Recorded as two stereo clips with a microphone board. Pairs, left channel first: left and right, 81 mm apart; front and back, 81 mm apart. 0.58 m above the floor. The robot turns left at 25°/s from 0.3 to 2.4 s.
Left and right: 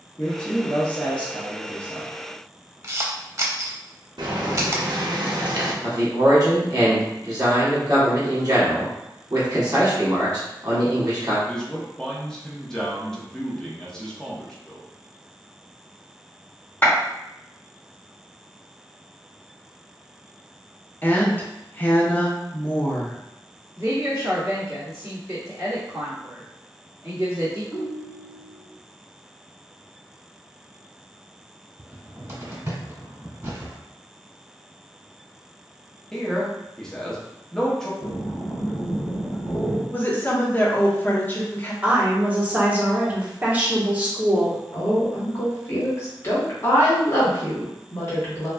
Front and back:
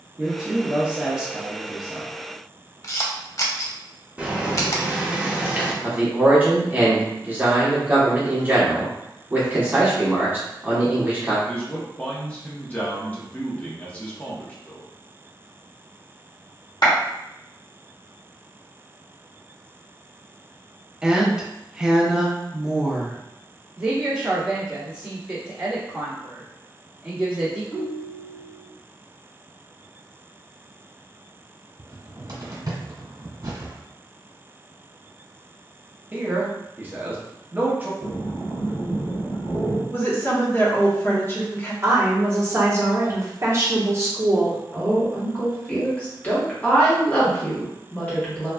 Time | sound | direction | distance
0.2 | a man speaking | 135° left | 0.6 m
2.8 | a camera shutter | 45° right | 0.6 m
4.2 | boiling | 110° right | 0.7 m
5.8 | a man speaking | 120° right | 1.0 m
11.5 | a man speaking | 20° left | 0.7 m
16.8 | a clap | 25° left | 1.1 m
21.0 | a woman speaking | 110° left | 0.6 m
23.8 | a woman speaking | 110° right | 1.3 m
27.7 | a ringtone | straight ahead | 1.8 m
31.8 | a cupboard door | 145° right | 1.1 m
36.1 | a man speaking | 165° left | 0.6 m
38.0 | breathing | 15° left | 1.9 m
39.9 | a woman speaking | 40° left | 0.9 m
41.8 | a woman speaking | 150° right | 0.9 m
44.7 | a woman speaking | 55° left | 1.1 m